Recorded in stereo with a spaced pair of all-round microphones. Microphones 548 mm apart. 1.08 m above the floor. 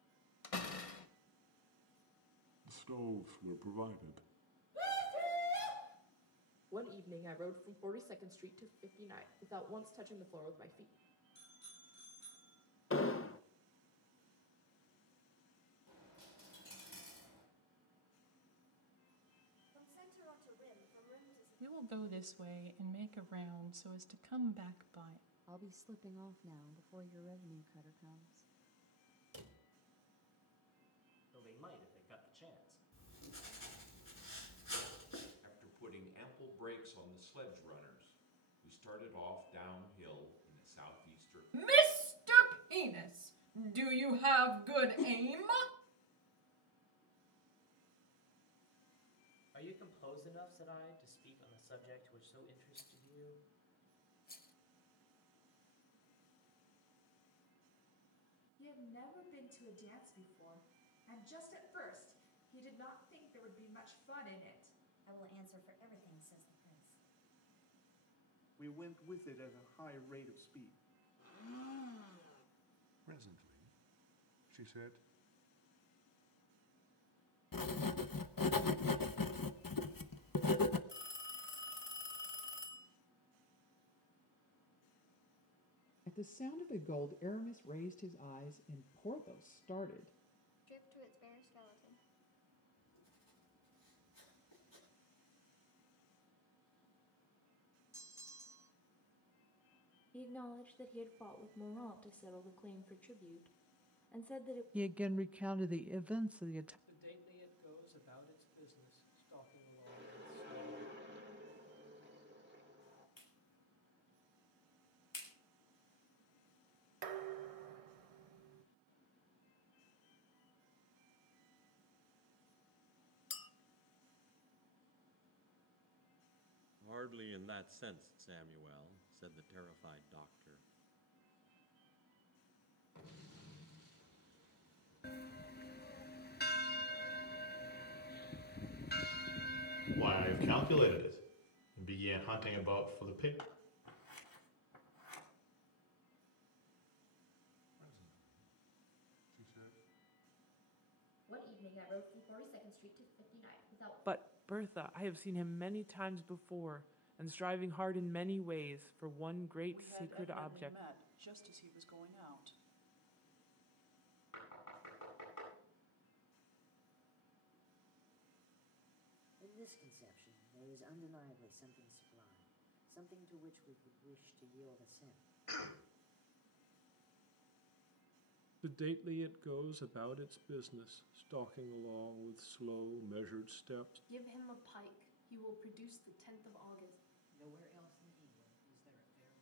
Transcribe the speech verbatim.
The stoves were provided. One evening, I rode from forty-second Street to fifty-ninth without once touching the floor with my feet. We will go this way and make a round so as to come back by. I'll be slipping off now before your revenue cutter comes. Well, they might if they got the chance. After putting ample brakes on the sledge runners, we started off downhill in the southeastern... Mister Penis! Do you have good aim? Are you composed enough, said I, to speak on the subject which so interested you? He had never been to a dance before, and just at first, he did not think there would be much fun in it. I will answer for everything, says the prince. We went with it at a high rate of speed. Presently, she said, At the sound of the gold, Aramis raised his eyes, and Porthos started. Stripped to its bare skeleton. He acknowledged that he had fought with Morant to settle the claim for tribute, and said that it... He again recounted the events of the attack. Sedately it goes about its business, stalking along its soul. Hardly in that sense, Samuel, said the terrified doctor. Why, I've calculated it, and began hunting about for the pig. She said. One evening I rode from forty-second Street to fifty-ninth without... But, Bertha, I have seen him many times before, and striving hard in many ways for one great we secret had object. Met just as he was going out. In this conception, there is undeniably something sublime, something to which we would wish to yield assent. Sedately it goes about its business, stalking along with slow, measured steps. Give him a pike. He will produce the tenth of August. Nowhere else in England is there a fair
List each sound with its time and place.
0.4 s a door slam: 80° left, 1.2 m
2.6 s a man speaking: 40° right (ahead or behind), 1.2 m
4.7 s a scream: 80° left, 7 m
6.7 s a woman speaking: 5° right (ahead or behind), 3 m
11.3 s a bicycle bell: 75° left (ahead or behind), 8.5 m
12.9 s an explosion: 25° left (ahead or behind), 0.6 m
15.9 s a dropped coin: 40° left (ahead or behind), 8 m
19.7 s a woman speaking: 80° right, 3 m
21.6 s a woman speaking: 65° right (ahead or behind), 1.2 m
25.5 s a woman speaking: 5° right (ahead or behind), 0.9 m
29.3 s a drawer: 55° right (ahead or behind), 2 m
31.3 s a man speaking: centre (ahead or behind), 6 m
32.9 s writing: 35° left (ahead or behind), 6 m
35.4 s a man speaking: 35° left (ahead or behind), 4 m
41.5 s a shout: 65° right (ahead or behind), 1.0 m
45.0 s a whoosh: 40° left (ahead or behind), 0.7 m
49.5 s a man speaking: 20° left (ahead or behind), 3.5 m
52.8 s a rattle: 15° left (ahead or behind), 0.9 m
58.6 s a woman speaking: 20° left (ahead or behind), 7 m
65.1 s a woman speaking: 60° left (ahead or behind), 4.5 m
68.6 s a man speaking: 5° left (ahead or behind), 2 m
71.2 s a blender: 25° left (ahead or behind), 1.5 m
73.1 s a man speaking: 50° right (ahead or behind), 1.1 m
77.5 s writing: 40° left (ahead or behind), 0.9 m
80.9 s a phone ringing: 75° left (ahead or behind), 3.5 m
86.1 s a woman speaking: 15° left (ahead or behind), 0.7 m
90.7 s a woman speaking: 75° left (ahead or behind), 1.9 m
92.7 s writing: 55° left (ahead or behind), 10 m
97.9 s a bell: 5° right (ahead or behind), 0.9 m
100.1 s a woman speaking: 5° left (ahead or behind), 1.8 m
104.7 s a woman speaking: 5° right (ahead or behind), 0.6 m
106.9 s a man speaking: 50° left (ahead or behind), 2.5 m
109.9 s a whoosh: 20° right (ahead or behind), 2.5 m
113.2 s a clap: 65° left (ahead or behind), 4 m
117.0 s dishes clattering: 90° right, 0.7 m
123.3 s a clink: 40° left (ahead or behind), 0.7 m
126.8 s a man speaking: 25° right (ahead or behind), 0.6 m
132.9 s an explosion: 35° left (ahead or behind), 3.5 m
135.0 s a bell: 20° left (ahead or behind), 0.5 m
140.0 s a man speaking: 40° left (ahead or behind), 3.5 m
143.4 s scissors: 55° left (ahead or behind), 3 m
147.8 s a man speaking: 55° right (ahead or behind), 5 m
151.3 s a woman speaking: 25° left (ahead or behind), 6 m
154.1 s a woman speaking: 5° right (ahead or behind), 0.5 m
159.7 s a woman speaking: 60° right (ahead or behind), 1.8 m
164.3 s knocking: 75° left (ahead or behind), 9.5 m
169.4 s a man speaking: 5° right (ahead or behind), 2.5 m
175.5 s a cough: 70° left (ahead or behind), 2.5 m
178.6 s a man speaking: 30° right (ahead or behind), 0.6 m
184.1 s a woman speaking: 50° left (ahead or behind), 2.5 m
187.3 s a man speaking: centre (ahead or behind), 5 m